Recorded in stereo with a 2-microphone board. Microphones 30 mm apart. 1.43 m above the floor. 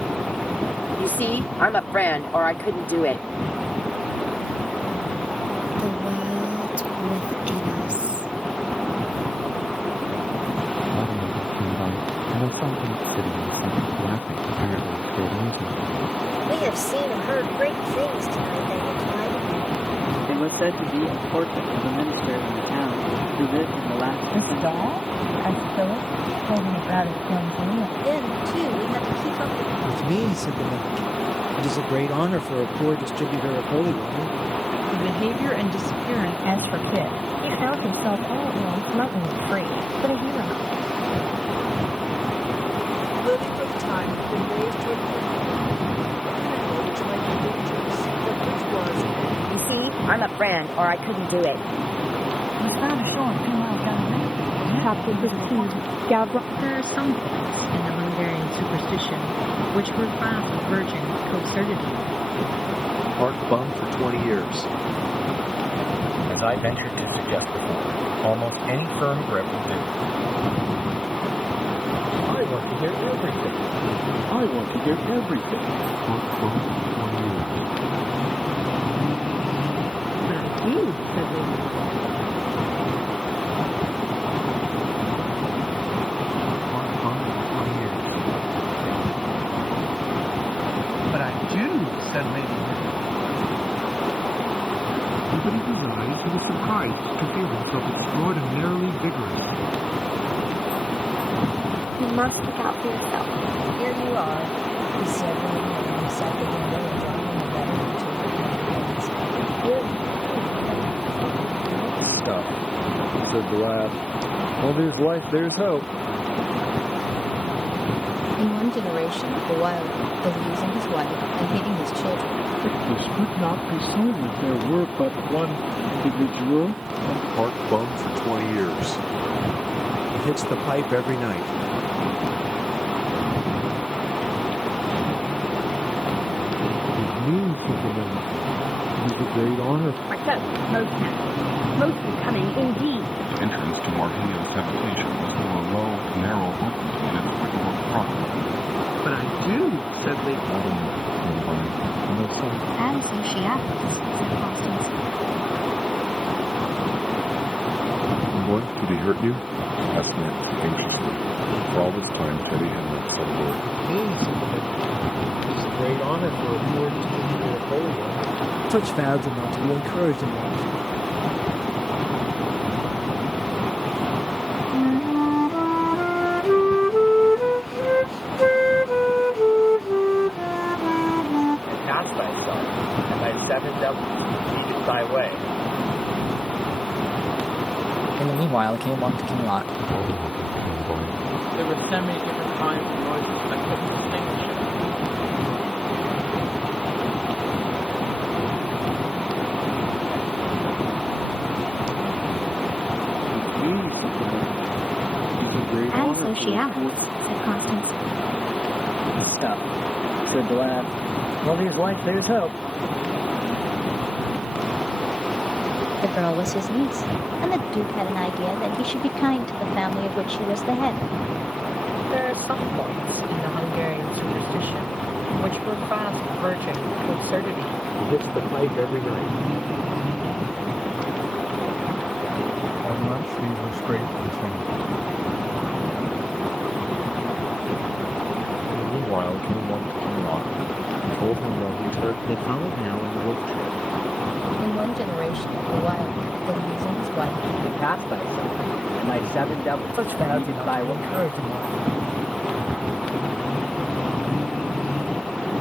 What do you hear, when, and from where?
1.0 s a woman speaking: 75° left (ahead or behind)
5.8 s a woman speaking: 35° right (ahead or behind)
10.9 s a man speaking: 50° left (ahead or behind)
16.5 s a woman speaking: 15° right (ahead or behind)
20.3 s a man speaking: 60° right (ahead or behind)
24.3 s a woman speaking: 65° right (ahead or behind)
28.0 s a woman speaking: 20° left (ahead or behind)
29.8 s a man speaking: 15° right (ahead or behind)
34.9 s a woman speaking: 20° left (ahead or behind)
36.5 s a woman speaking: 75° right (ahead or behind)
43.2 s a woman speaking: 5° left (ahead or behind)
49.5 s a woman speaking: 80° right
52.6 s a man speaking: 65° right (ahead or behind)
54.8 s a woman speaking: 60° right (ahead or behind)
56.5 s a woman speaking: 30° left (ahead or behind)
63.2 s a man speaking: 30° left (ahead or behind)
66.3 s a man speaking: 65° left (ahead or behind)
72.3 s a man speaking: 75° right (ahead or behind)
74.3 s a man speaking: 80° right
76.1 s a man speaking: 65° right (ahead or behind)
80.3 s a woman speaking: 65° left (ahead or behind)
86.7 s a man speaking: 60° left (ahead or behind)
91.1 s a woman speaking: 35° right (ahead or behind)
95.3 s a man speaking: 60° left (ahead or behind)
102.0 s a woman speaking: 70° right (ahead or behind)
103.8 s a woman speaking: 15° right (ahead or behind)
109.6 s a woman speaking: 35° right (ahead or behind)
112.0 s a man speaking: 70° left (ahead or behind)
118.4 s a woman speaking: 15° left (ahead or behind)
122.9 s a man speaking: 40° right (ahead or behind)
127.4 s a man speaking: 15° right (ahead or behind)
130.2 s a man speaking: 5° right (ahead or behind)
137.0 s a man speaking: 80° right
140.1 s a woman speaking: 60° right (ahead or behind)
143.3 s a man speaking: 50° right (ahead or behind)
149.1 s a woman speaking: 40° left (ahead or behind)
150.5 s a man speaking: 40° right (ahead or behind)
152.8 s a woman speaking: 30° left (ahead or behind)
158.2 s a man speaking: 85° right
163.6 s a man speaking: 35° left (ahead or behind)
168.7 s a man speaking: centre (ahead or behind)
174.7 s a flute: 10° right (ahead or behind)
181.7 s a man speaking: 85° left
188.2 s a man speaking: 10° right (ahead or behind)
189.9 s a man speaking: 50° left (ahead or behind)
191.6 s a woman speaking: 50° right (ahead or behind)
203.3 s a man speaking: 80° right
205.9 s a woman speaking: 45° left (ahead or behind)
209.2 s a man speaking: 80° left
216.0 s a woman speaking: 20° left (ahead or behind)
222.0 s a woman speaking: 65° right (ahead or behind)
228.0 s a man speaking: 75° left (ahead or behind)
232.8 s a man speaking: 5° right (ahead or behind)
238.7 s a man speaking: 65° left (ahead or behind)
242.2 s a man speaking: 40° left (ahead or behind)
244.6 s a woman speaking: 15° left (ahead or behind)
247.6 s a man speaking: 75° left (ahead or behind)
249.9 s a man speaking: 85° right